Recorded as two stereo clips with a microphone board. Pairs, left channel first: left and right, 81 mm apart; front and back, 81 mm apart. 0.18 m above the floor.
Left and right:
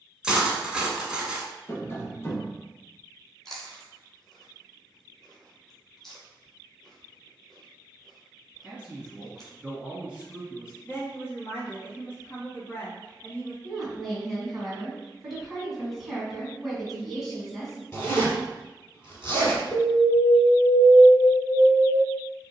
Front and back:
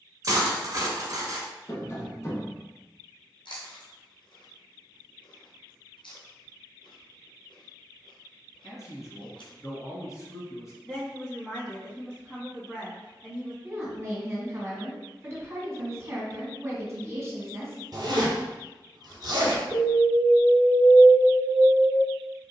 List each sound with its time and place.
0.2 s cutlery clinking: 170° right, 0.8 m
1.7 s tapping: 45° left, 0.8 m
3.5 s chewing: 5° left, 1.1 m
8.6 s a man speaking: 10° right, 1.9 m
10.9 s a woman speaking: 70° left, 1.6 m
13.6 s a woman speaking: 175° left, 1.4 m
17.9 s a zipper: 150° left, 1.3 m
19.7 s an alarm: 135° right, 1.1 m